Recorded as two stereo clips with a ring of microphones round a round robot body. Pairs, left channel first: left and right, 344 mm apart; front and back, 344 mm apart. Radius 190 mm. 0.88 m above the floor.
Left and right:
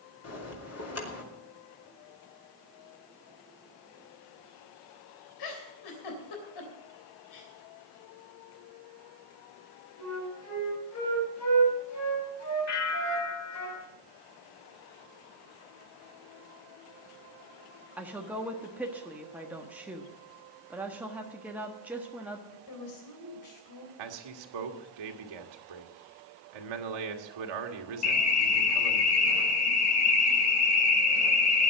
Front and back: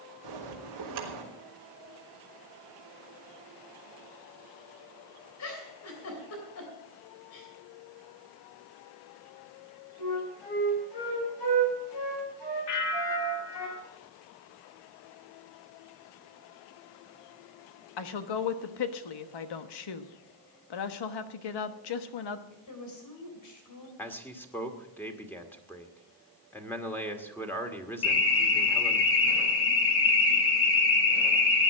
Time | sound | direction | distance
0.2 | a bell | 140° left | 3 m
5.4 | a giggle | 55° left | 3 m
10.0 | a flute | 40° left | 5.5 m
12.7 | a bell | 45° left | 1.6 m
18.0 | a woman speaking | 5° right | 1.3 m
22.5 | a woman speaking | 50° left | 4 m
24.0 | a man speaking | 85° right | 2 m
28.0 | an alarm | 50° left | 1.8 m